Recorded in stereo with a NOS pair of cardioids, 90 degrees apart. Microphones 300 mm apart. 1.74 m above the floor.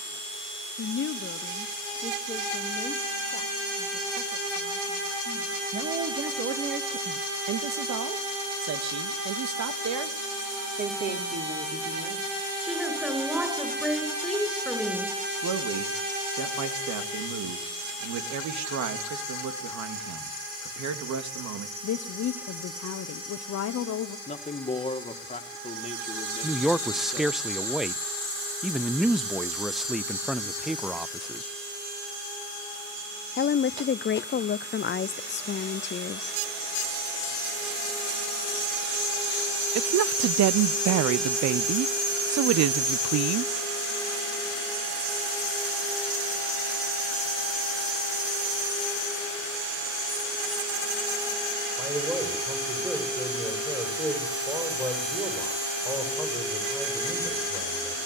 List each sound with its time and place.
0.8 s a woman speaking: 50° left, 1.7 m; by 5.6 s 10° left, 4 m
5.7 s a woman speaking: 40° right, 1.8 m
7.5 s a man speaking: 65° right, 2.0 m
10.8 s a woman speaking: 35° right, 5 m
12.6 s a woman speaking: straight ahead, 7 m
15.4 s a man speaking: 70° right, 2.5 m
21.8 s a woman speaking: 60° left, 1.1 m
24.3 s a man speaking: 20° left, 2.5 m
26.4 s a man speaking: straight ahead, 0.6 m
33.4 s a woman speaking: 35° left, 0.7 m
39.8 s a woman speaking: 65° right, 0.8 m
51.8 s a man speaking: 10° right, 7 m